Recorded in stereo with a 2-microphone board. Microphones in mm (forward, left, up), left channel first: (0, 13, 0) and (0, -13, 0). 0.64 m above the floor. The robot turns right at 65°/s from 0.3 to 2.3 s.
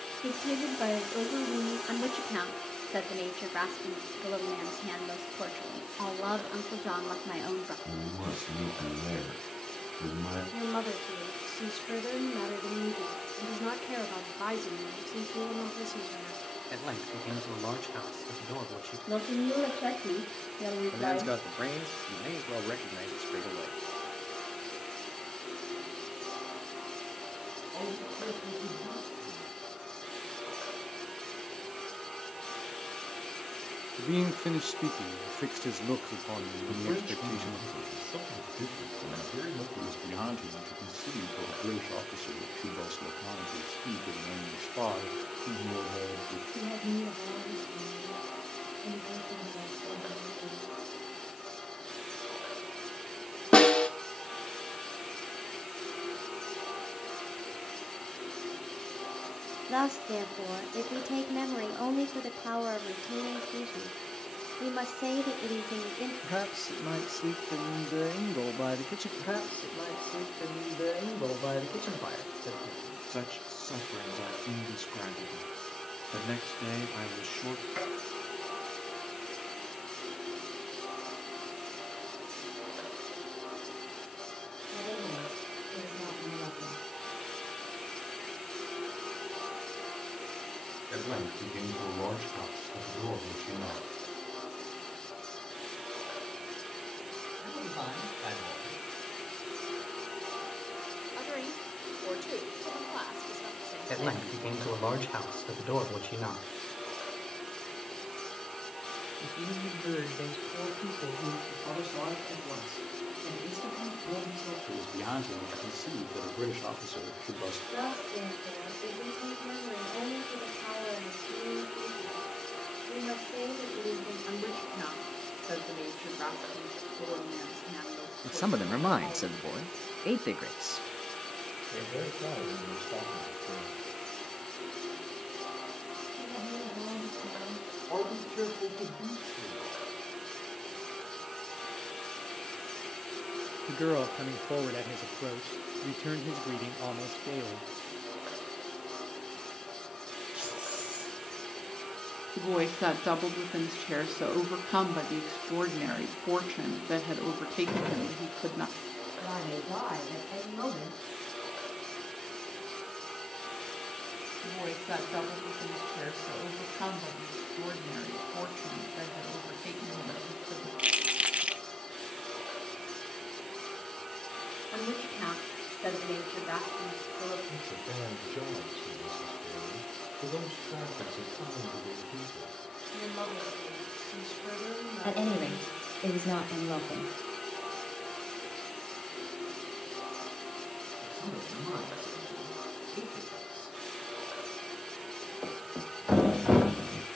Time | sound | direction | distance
0.2 | a woman speaking | 150° left | 1.3 m
1.9 | a woman speaking | 10° left (ahead or behind) | 1.2 m
7.8 | a man speaking | 55° right (ahead or behind) | 5 m
10.5 | a woman speaking | 5° left (ahead or behind) | 1.1 m
16.7 | a man speaking | 10° left (ahead or behind) | 1.5 m
19.1 | a woman speaking | 40° left (ahead or behind) | 1.5 m
20.9 | a man speaking | 5° right (ahead or behind) | 0.9 m
27.7 | a man speaking | 50° right (ahead or behind) | 6 m
34.0 | a man speaking | 20° right (ahead or behind) | 0.5 m
36.6 | a man speaking | 45° right (ahead or behind) | 2 m
39.8 | a man speaking | 25° right (ahead or behind) | 1.2 m
46.5 | a woman speaking | 35° right (ahead or behind) | 1.8 m
53.5 | a snare drum | 45° left (ahead or behind) | 1.5 m
59.7 | a woman speaking | 35° right (ahead or behind) | 1.1 m
66.2 | a man speaking | 5° left (ahead or behind) | 0.7 m
69.2 | a man speaking | 70° left (ahead or behind) | 1.9 m
73.1 | a man speaking | 20° left (ahead or behind) | 1.6 m
77.8 | a gunshot | 30° right (ahead or behind) | 6 m
84.7 | a woman speaking | 35° right (ahead or behind) | 9.5 m
90.9 | a man speaking | 30° right (ahead or behind) | 7.5 m
97.4 | a man speaking | 15° right (ahead or behind) | 5.5 m
101.2 | a woman speaking | 10° left (ahead or behind) | 1.8 m
103.9 | a man speaking | 50° left (ahead or behind) | 2.5 m
109.2 | a woman speaking | 60° left (ahead or behind) | 3 m
111.5 | a man speaking | 25° right (ahead or behind) | 6 m
114.7 | a man speaking | 20° right (ahead or behind) | 1.9 m
117.7 | a woman speaking | 35° right (ahead or behind) | 9.5 m
124.3 | a woman speaking | 5° left (ahead or behind) | 2.5 m
128.2 | a man speaking | 20° right (ahead or behind) | 0.5 m
131.7 | a man speaking | 45° left (ahead or behind) | 3 m
136.2 | a woman speaking | 75° right (ahead or behind) | 8.5 m
137.9 | a man speaking | 15° left (ahead or behind) | 2 m
143.7 | a man speaking | 20° right (ahead or behind) | 0.5 m
150.3 | keys jangling | 45° right (ahead or behind) | 9.5 m
152.4 | a woman speaking | 30° right (ahead or behind) | 1.3 m
157.7 | a gunshot | 25° right (ahead or behind) | 1.5 m
159.2 | a woman speaking | 25° right (ahead or behind) | 5 m
164.4 | a woman speaking | 5° right (ahead or behind) | 3 m
170.8 | keys jangling | 60° right (ahead or behind) | 0.6 m
174.7 | a woman speaking | 75° left (ahead or behind) | 3.5 m
177.5 | a man speaking | 20° right (ahead or behind) | 2.5 m
182.9 | a woman speaking | 15° left (ahead or behind) | 4 m
185.0 | a woman speaking | 60° left (ahead or behind) | 2.5 m
191.0 | a man speaking | 60° right (ahead or behind) | 5.5 m
195.4 | a thud | 40° right (ahead or behind) | 4.5 m